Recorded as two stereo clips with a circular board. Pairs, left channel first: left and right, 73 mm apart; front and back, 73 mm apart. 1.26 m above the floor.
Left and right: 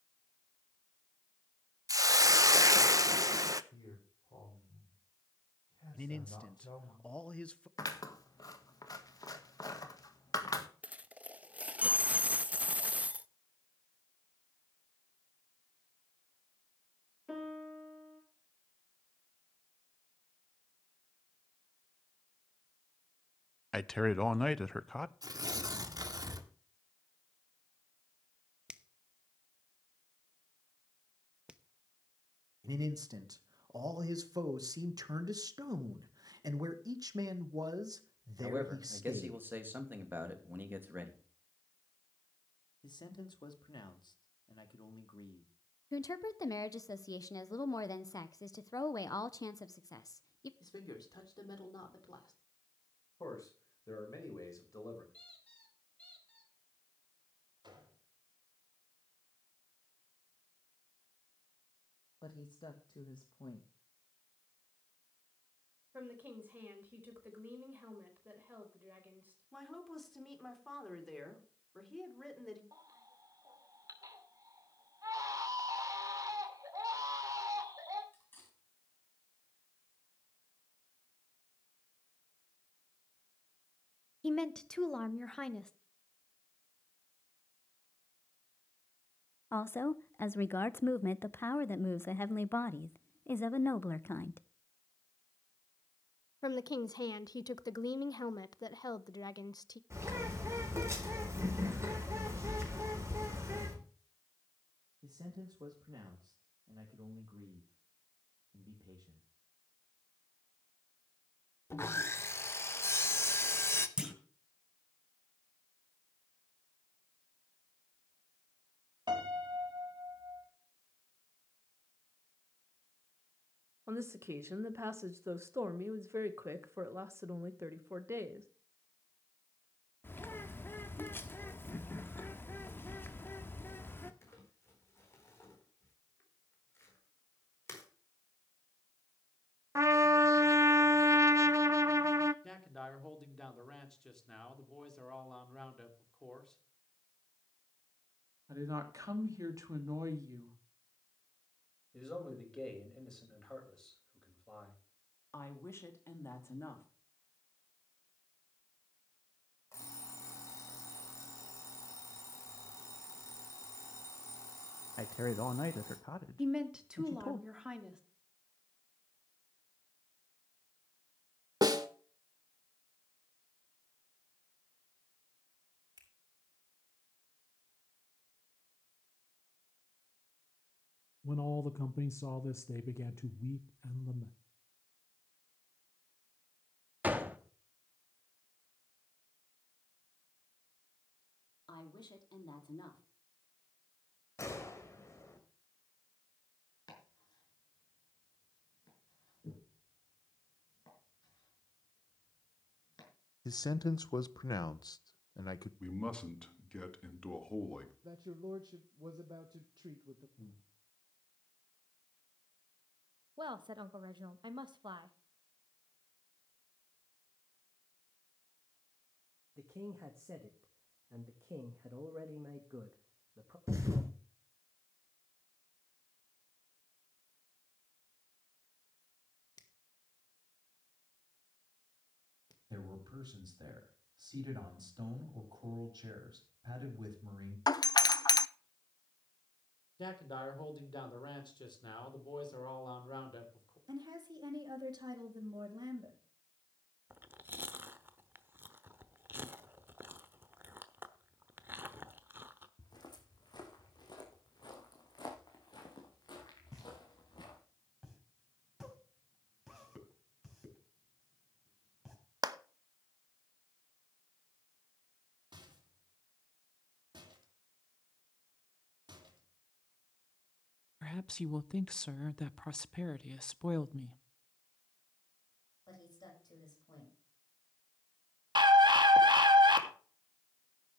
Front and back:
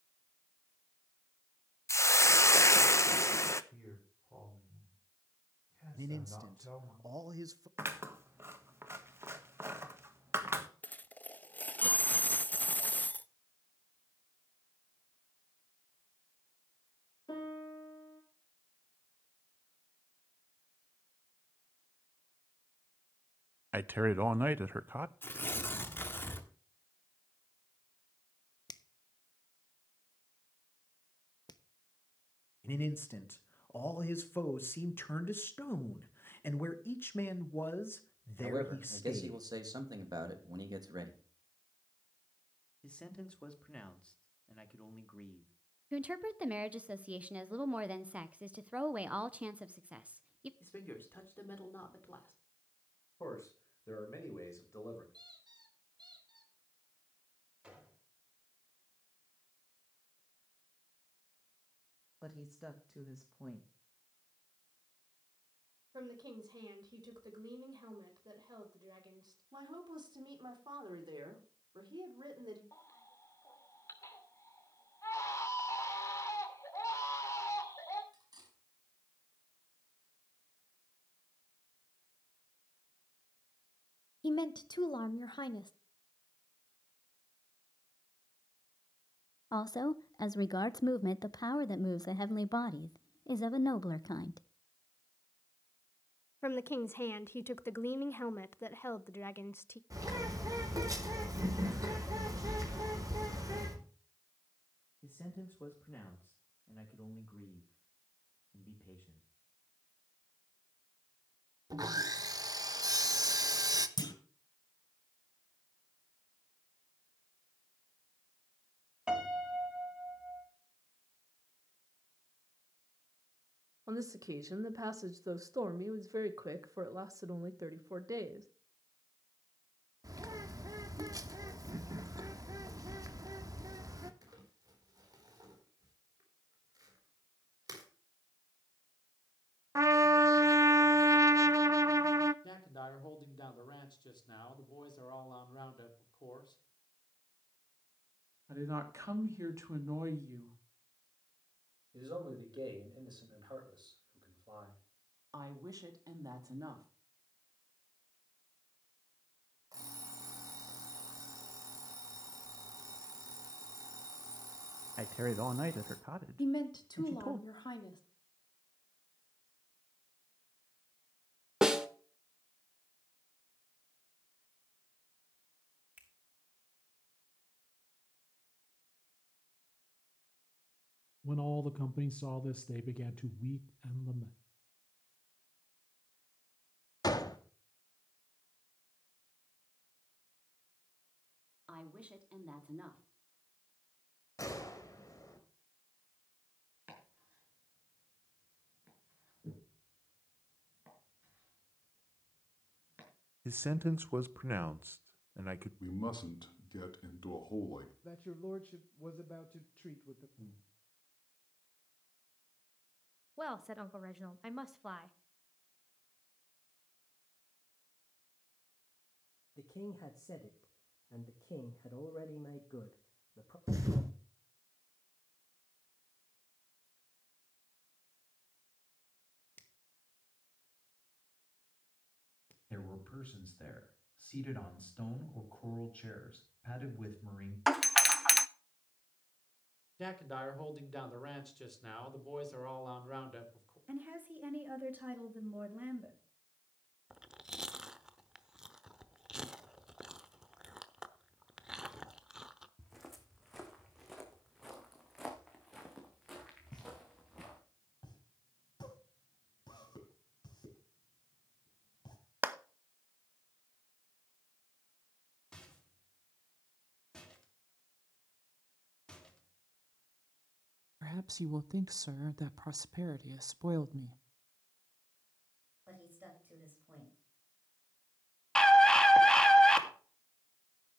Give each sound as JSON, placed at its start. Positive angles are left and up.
{"t": 1.9, "sound": "a hiss", "azimuth_deg": -50, "distance_m": 0.8}
{"t": 3.7, "sound": "a man speaking", "azimuth_deg": 80, "distance_m": 6.0}
{"t": 5.9, "sound": "a man speaking", "azimuth_deg": 160, "distance_m": 0.8}
{"t": 7.8, "sound": "scissors", "azimuth_deg": 125, "distance_m": 1.6}
{"t": 10.8, "sound": "a dropped coin", "azimuth_deg": -40, "distance_m": 0.6}
{"t": 17.3, "sound": "a piano", "azimuth_deg": -5, "distance_m": 6.0}
{"t": 23.7, "sound": "a man speaking", "azimuth_deg": 170, "distance_m": 0.6}
{"t": 25.2, "sound": "tearing paper", "azimuth_deg": -60, "distance_m": 1.6}
{"t": 28.7, "sound": "a finger snap", "azimuth_deg": -15, "distance_m": 0.8}
{"t": 32.6, "sound": "a man speaking", "azimuth_deg": -60, "distance_m": 1.5}
{"t": 38.4, "sound": "a man speaking", "azimuth_deg": -155, "distance_m": 2.5}
{"t": 42.8, "sound": "a man speaking", "azimuth_deg": 75, "distance_m": 1.9}
{"t": 45.9, "sound": "a woman speaking", "azimuth_deg": 110, "distance_m": 0.8}
{"t": 50.6, "sound": "a woman speaking", "azimuth_deg": 60, "distance_m": 3.0}
{"t": 53.2, "sound": "a man speaking", "azimuth_deg": 50, "distance_m": 5.0}
{"t": 55.1, "sound": "a squeak", "azimuth_deg": 160, "distance_m": 6.5}
{"t": 57.6, "sound": "a gunshot", "azimuth_deg": -105, "distance_m": 5.0}
{"t": 62.2, "sound": "a woman speaking", "azimuth_deg": 95, "distance_m": 1.5}
{"t": 65.9, "sound": "a woman speaking", "azimuth_deg": -155, "distance_m": 4.5}
{"t": 69.5, "sound": "a woman speaking", "azimuth_deg": 175, "distance_m": 3.5}
{"t": 72.7, "sound": "a baby crying", "azimuth_deg": -50, "distance_m": 2.5}
{"t": 78.1, "sound": "cutlery clinking", "azimuth_deg": 155, "distance_m": 5.0}
{"t": 84.2, "sound": "a woman speaking", "azimuth_deg": 10, "distance_m": 1.1}
{"t": 89.5, "sound": "a woman speaking", "azimuth_deg": 30, "distance_m": 0.6}
{"t": 96.4, "sound": "a woman speaking", "azimuth_deg": 55, "distance_m": 0.6}
{"t": 99.9, "sound": "a bird", "azimuth_deg": -140, "distance_m": 4.5}
{"t": 105.0, "sound": "a man speaking", "azimuth_deg": -65, "distance_m": 2.5}
{"t": 111.7, "sound": "sawing", "azimuth_deg": 145, "distance_m": 1.1}
{"t": 114.0, "sound": "a clunk", "azimuth_deg": -10, "distance_m": 2.5}
{"t": 119.1, "sound": "a piano", "azimuth_deg": -105, "distance_m": 3.5}
{"t": 123.9, "sound": "a woman speaking", "azimuth_deg": -145, "distance_m": 1.4}
{"t": 130.0, "sound": "a bird", "azimuth_deg": 150, "distance_m": 1.3}
{"t": 134.2, "sound": "crumpling", "azimuth_deg": 145, "distance_m": 4.5}
{"t": 139.8, "sound": "a trumpet", "azimuth_deg": -140, "distance_m": 0.5}
{"t": 142.4, "sound": "a man speaking", "azimuth_deg": 5, "distance_m": 3.0}
{"t": 148.5, "sound": "a woman speaking", "azimuth_deg": -135, "distance_m": 2.5}
{"t": 151.9, "sound": "a man speaking", "azimuth_deg": 170, "distance_m": 6.0}
{"t": 155.3, "sound": "a woman speaking", "azimuth_deg": 145, "distance_m": 3.0}
{"t": 159.7, "sound": "an alarm clock", "azimuth_deg": 140, "distance_m": 4.5}
{"t": 165.0, "sound": "a man speaking", "azimuth_deg": 125, "distance_m": 0.7}
{"t": 166.4, "sound": "a woman speaking", "azimuth_deg": -10, "distance_m": 2.5}
{"t": 171.6, "sound": "a snare drum", "azimuth_deg": -100, "distance_m": 1.4}
{"t": 176.0, "sound": "a finger snap", "azimuth_deg": -110, "distance_m": 6.0}
{"t": 181.2, "sound": "a man speaking", "azimuth_deg": 65, "distance_m": 0.7}
{"t": 187.0, "sound": "a gunshot", "azimuth_deg": -25, "distance_m": 1.2}
{"t": 191.7, "sound": "a woman speaking", "azimuth_deg": 105, "distance_m": 2.5}
{"t": 194.4, "sound": "a gunshot", "azimuth_deg": 40, "distance_m": 3.0}
{"t": 196.9, "sound": "chopping", "azimuth_deg": 115, "distance_m": 6.5}
{"t": 203.4, "sound": "a man speaking", "azimuth_deg": 120, "distance_m": 0.7}
{"t": 205.8, "sound": "a man speaking", "azimuth_deg": 10, "distance_m": 1.9}
{"t": 208.0, "sound": "a man speaking", "azimuth_deg": -70, "distance_m": 1.4}
{"t": 210.4, "sound": "breathing", "azimuth_deg": 85, "distance_m": 7.0}
{"t": 213.4, "sound": "a woman speaking", "azimuth_deg": -95, "distance_m": 1.3}
{"t": 219.6, "sound": "a man speaking", "azimuth_deg": -35, "distance_m": 1.6}
{"t": 223.7, "sound": "a thud", "azimuth_deg": -140, "distance_m": 3.5}
{"t": 229.6, "sound": "a finger snap", "azimuth_deg": 65, "distance_m": 1.6}
{"t": 232.7, "sound": "a man speaking", "azimuth_deg": -75, "distance_m": 4.5}
{"t": 237.7, "sound": "a doorbell", "azimuth_deg": 90, "distance_m": 0.6}
{"t": 240.0, "sound": "a man speaking", "azimuth_deg": 85, "distance_m": 3.5}
{"t": 243.9, "sound": "a woman speaking", "azimuth_deg": -115, "distance_m": 3.0}
{"t": 247.1, "sound": "chewing", "azimuth_deg": -105, "distance_m": 1.0}
{"t": 252.8, "sound": "footsteps", "azimuth_deg": 90, "distance_m": 3.0}
{"t": 256.7, "sound": "a pop", "azimuth_deg": -5, "distance_m": 4.5}
{"t": 262.4, "sound": "a clap", "azimuth_deg": -120, "distance_m": 0.8}
{"t": 265.5, "sound": "a rattle", "azimuth_deg": -80, "distance_m": 2.5}
{"t": 271.0, "sound": "a woman speaking", "azimuth_deg": 165, "distance_m": 0.5}
{"t": 275.9, "sound": "a woman speaking", "azimuth_deg": 115, "distance_m": 6.0}
{"t": 278.6, "sound": "a scream", "azimuth_deg": -80, "distance_m": 2.5}